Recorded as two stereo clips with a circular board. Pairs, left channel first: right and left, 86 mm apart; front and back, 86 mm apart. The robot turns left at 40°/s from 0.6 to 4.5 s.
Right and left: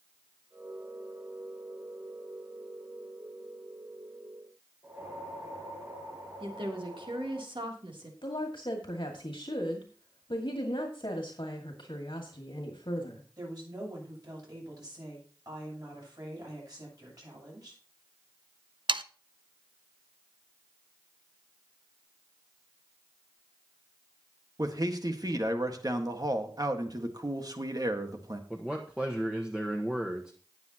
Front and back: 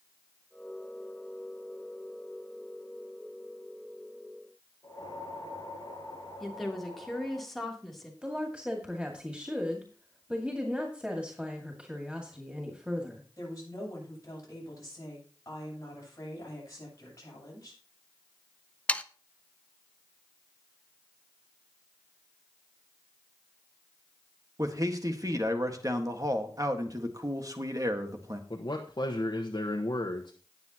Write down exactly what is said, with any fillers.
Yet there was a curious softness in it. The lark said perhaps he should, but he did not satisfy her curiosity any further. There was no one who felt able to say, I am not afraid, I accept your challenge. With hasty feet I rushed down the hall, out into the cool, sweet air of the plant. But what pleasure is there in words?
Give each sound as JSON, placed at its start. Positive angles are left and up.
{"t": 4.8, "sound": "a whoosh", "azimuth_deg": 40, "distance_m": 4.5}
{"t": 6.4, "sound": "a woman speaking", "azimuth_deg": 90, "distance_m": 3.0}
{"t": 8.2, "sound": "a woman speaking", "azimuth_deg": -105, "distance_m": 2.0}
{"t": 13.4, "sound": "a woman speaking", "azimuth_deg": 50, "distance_m": 8.5}
{"t": 18.9, "sound": "sawing", "azimuth_deg": 75, "distance_m": 0.5}
{"t": 24.6, "sound": "a man speaking", "azimuth_deg": 135, "distance_m": 1.6}
{"t": 28.5, "sound": "a man speaking", "azimuth_deg": 10, "distance_m": 1.1}